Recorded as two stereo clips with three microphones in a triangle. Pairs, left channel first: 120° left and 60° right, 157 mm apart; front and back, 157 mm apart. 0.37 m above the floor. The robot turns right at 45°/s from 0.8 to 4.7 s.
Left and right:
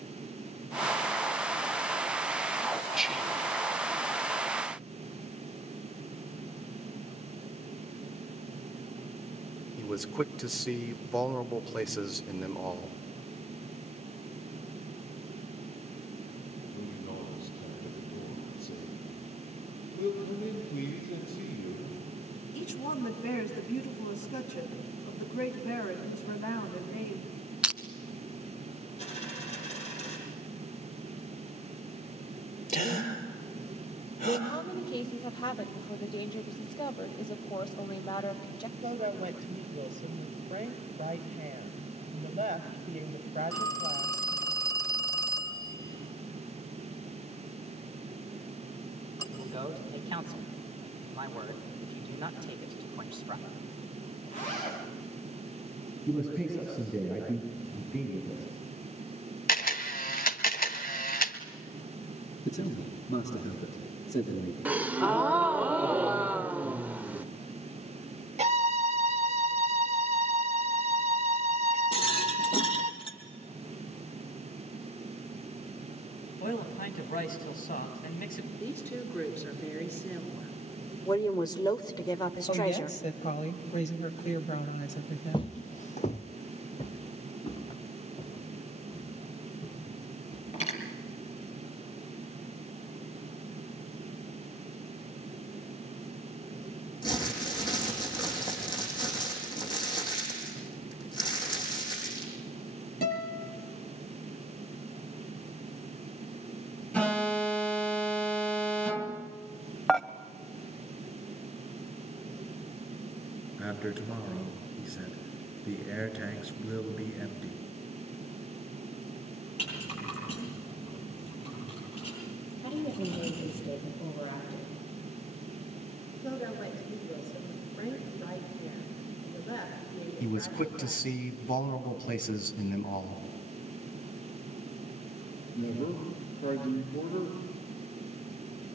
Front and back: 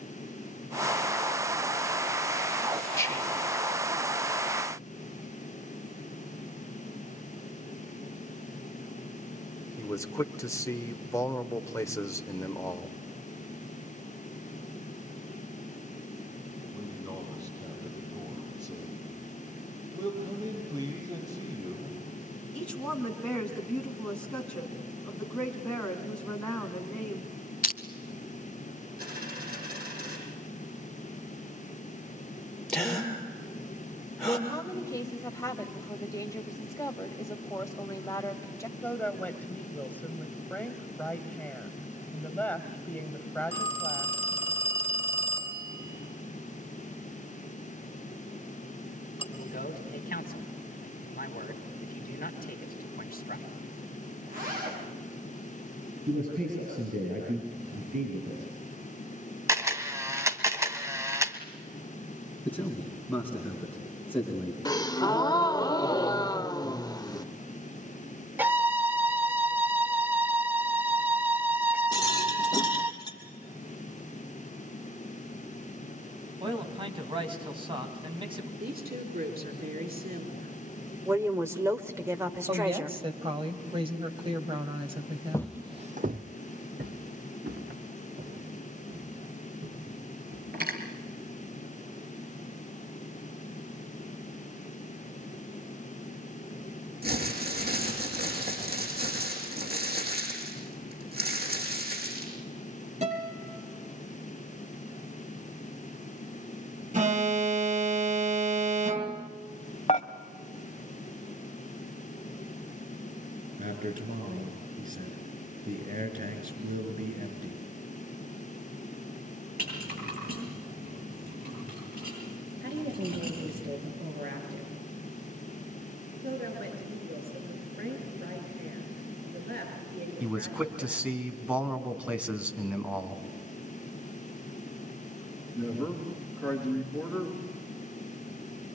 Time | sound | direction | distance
2.9 | whispering | 20° left | 0.8 m
9.8 | a man speaking | 30° left | 1.0 m
16.7 | a man speaking | 115° left | 9.5 m
22.5 | a woman speaking | 85° left | 3 m
27.6 | crushing | 25° left | 1.2 m
29.0 | a dropped coin | 165° left | 6.5 m
32.7 | a gasp | 90° left | 6.5 m
34.5 | a woman speaking | 65° left | 1.9 m
38.8 | a woman speaking | 80° right | 1.7 m
43.5 | a phone ringing | 55° left | 3.5 m
49.3 | a man speaking | 5° right | 2.5 m
54.3 | a zipper | 155° left | 9.5 m
56.1 | a man speaking | 155° right | 6 m
59.5 | a camera shutter | 110° left | 1.7 m
62.4 | a man speaking | 80° left | 3.5 m
64.7 | a gasp | 5° left | 0.7 m
68.4 | a violin | 100° right | 0.6 m
71.9 | a rattle | 65° left | 3 m
76.4 | a man speaking | 130° left | 3.5 m
78.6 | a woman speaking | 160° right | 4.5 m
81.1 | a woman speaking | 130° left | 1.5 m
82.5 | a woman speaking | 135° left | 2 m
85.3 | footsteps | 60° left | 0.5 m
90.5 | cutlery clinking | 165° left | 3.5 m
97.0 | crumpling | straight behind | 7 m
103.0 | a guitar | 135° left | 7 m
106.9 | an alarm | 160° right | 2.0 m
109.9 | dishes clattering | 35° left | 1.4 m
113.6 | a man speaking | 150° right | 5.5 m
119.6 | a rattle | 170° left | 10 m
122.6 | a woman speaking | 170° left | 5.5 m
126.2 | a woman speaking | 175° right | 6 m
130.2 | a man speaking | 100° left | 2.5 m
135.6 | a man speaking | 90° left | 5.5 m